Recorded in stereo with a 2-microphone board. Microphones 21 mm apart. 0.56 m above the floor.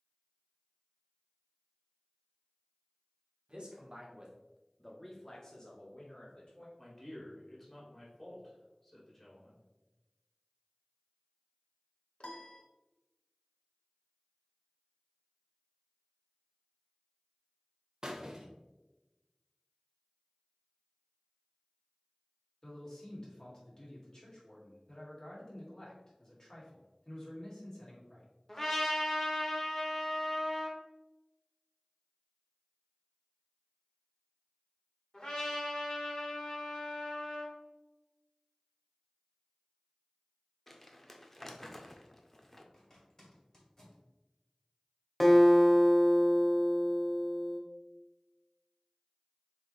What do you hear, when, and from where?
3.5 s a man speaking: 55° right (ahead or behind), 1.4 m; by 6.7 s 55° left (ahead or behind), 1.7 m
6.8 s a man speaking: 15° left (ahead or behind), 1.8 m
12.2 s a piano: 75° left (ahead or behind), 0.7 m
18.0 s a squeak: 40° right (ahead or behind), 0.8 m
22.6 s a man speaking: 35° left (ahead or behind), 1.9 m
28.5 s a trumpet: 20° left (ahead or behind), 0.9 m
35.1 s a trumpet: 35° left (ahead or behind), 1.6 m
40.7 s crumpling: 10° left (ahead or behind), 0.5 m
42.7 s a zipper: 20° left (ahead or behind), 2 m
45.2 s a guitar: centre (ahead or behind), 0.7 m